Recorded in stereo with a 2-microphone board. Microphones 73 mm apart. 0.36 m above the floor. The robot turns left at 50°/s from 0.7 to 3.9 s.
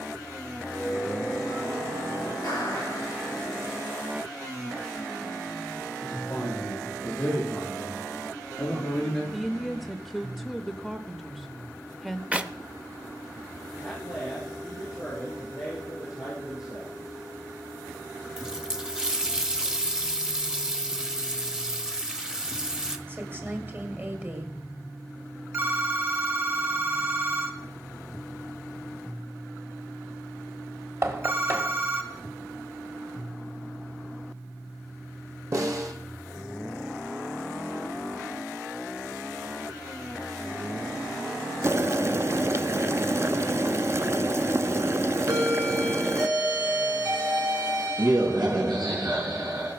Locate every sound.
0.7 s a piano: straight behind, 8.5 m; by 2.3 s 100° left, 8.5 m
2.4 s a clap: 105° left, 6.5 m; by 3.4 s 60° left, 6.5 m
6.0 s a man speaking: 15° left (ahead or behind), 7 m
9.3 s a woman speaking: centre (ahead or behind), 0.8 m
12.3 s a clap: 20° right (ahead or behind), 0.6 m
13.8 s a man speaking: 50° left (ahead or behind), 8.5 m
18.4 s a running tap: 10° right (ahead or behind), 1.1 m
23.1 s a woman speaking: 30° right (ahead or behind), 2 m
25.5 s a phone ringing: 35° right (ahead or behind), 2.5 m
31.0 s knocking: 40° right (ahead or behind), 1.7 m
35.5 s a snare drum: 50° right (ahead or behind), 3 m
41.6 s boiling: 40° right (ahead or behind), 0.7 m
45.3 s a doorbell: 75° right (ahead or behind), 4.5 m